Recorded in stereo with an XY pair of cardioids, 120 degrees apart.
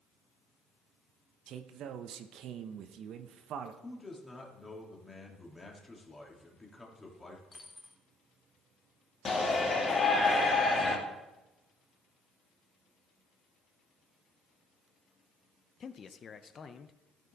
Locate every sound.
1.5 s a man speaking: 60° right, 0.8 m
3.8 s a man speaking: 20° left, 2 m
7.5 s a dropped coin: 25° left, 1.7 m
9.2 s a shout: 30° left, 2.5 m
15.8 s a man speaking: 40° left, 0.5 m